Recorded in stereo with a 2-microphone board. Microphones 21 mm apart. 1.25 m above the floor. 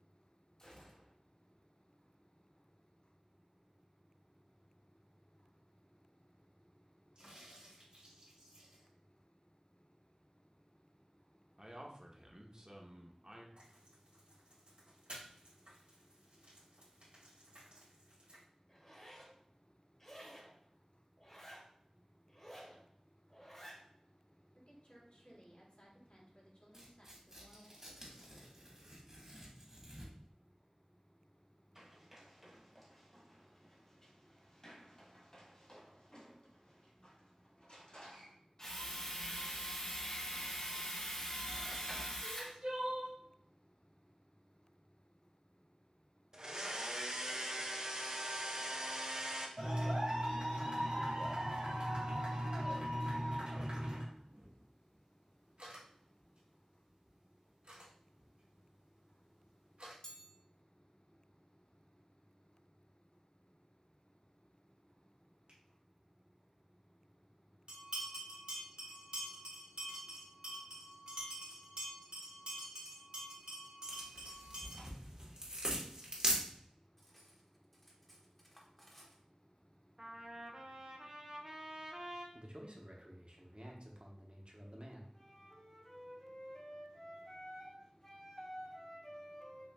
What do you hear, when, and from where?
0.6 s a gunshot: 40° left (ahead or behind), 0.9 m
7.2 s a crack: 55° right (ahead or behind), 1.7 m
11.6 s a man speaking: 35° right (ahead or behind), 0.6 m
13.6 s frying: 80° right, 2.0 m
18.7 s a zipper: 20° left (ahead or behind), 0.8 m
24.6 s a woman speaking: 70° left (ahead or behind), 1.1 m
26.7 s tearing paper: 25° right (ahead or behind), 1.2 m
31.8 s running footsteps: 25° right (ahead or behind), 1.5 m; by 38.4 s 65° left (ahead or behind), 3 m
38.6 s a drill: 25° left (ahead or behind), 0.7 m
42.2 s crying: 75° right (ahead or behind), 2 m
46.3 s a blender: 35° right (ahead or behind), 0.5 m
49.6 s a clap: 70° right (ahead or behind), 1.7 m
54.1 s a camera shutter: 65° right (ahead or behind), 1.1 m
60.0 s a chime: 40° left (ahead or behind), 1.3 m
65.5 s a finger snap: 65° right (ahead or behind), 1.2 m
67.7 s a bell: 55° right (ahead or behind), 0.9 m
73.9 s tearing paper: 40° right (ahead or behind), 0.9 m
77.0 s cutlery clinking: 5° left (ahead or behind), 0.6 m
80.0 s a trumpet: 30° right (ahead or behind), 0.5 m
82.3 s a man speaking: 55° right (ahead or behind), 0.8 m
85.1 s a flute: 20° left (ahead or behind), 1.1 m